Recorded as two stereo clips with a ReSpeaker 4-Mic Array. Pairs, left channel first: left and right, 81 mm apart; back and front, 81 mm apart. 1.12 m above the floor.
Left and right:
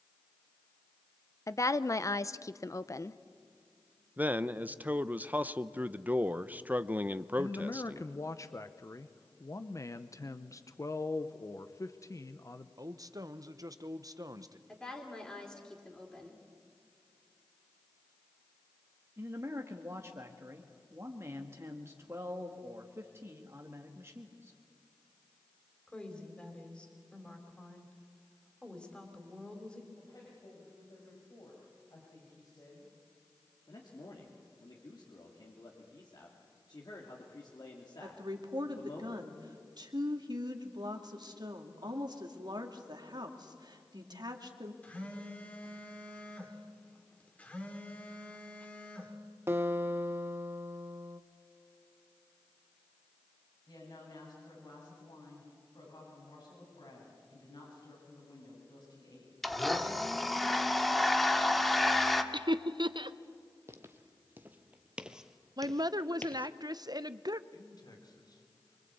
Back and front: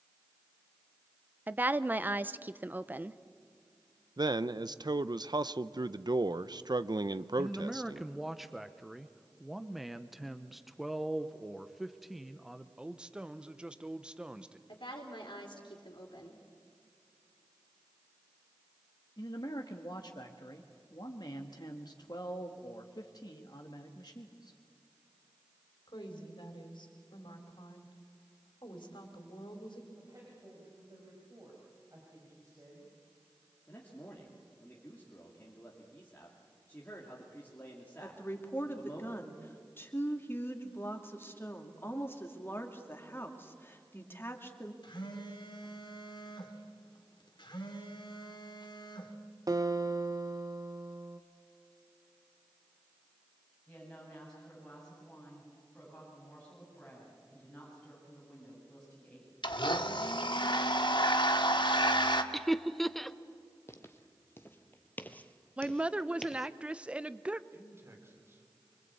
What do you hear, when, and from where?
1.5 s a woman speaking: 60° left, 0.7 m
4.2 s a man speaking: 20° right, 0.6 m
7.4 s a man speaking: 90° left, 0.9 m
12.8 s a man speaking: 75° right, 1.0 m
14.7 s a woman speaking: 170° left, 3.5 m
19.2 s a man speaking: 145° right, 1.6 m
25.9 s a woman speaking: 170° left, 4 m
30.0 s a woman speaking: 50° left, 5 m
33.7 s a man speaking: 115° left, 3 m
38.0 s a woman speaking: 115° right, 2.5 m
44.8 s a phone buzzing: 160° left, 2.5 m
49.5 s a guitar: 30° right, 1.1 m
53.7 s a woman speaking: 100° left, 8 m
59.4 s a blender: straight behind, 1.4 m
62.3 s laughter: 90° right, 0.8 m
63.7 s footsteps: 135° right, 1.6 m; by 66.5 s 90° left, 1.2 m
65.6 s a woman speaking: 70° right, 0.7 m
67.5 s a man speaking: 60° left, 4 m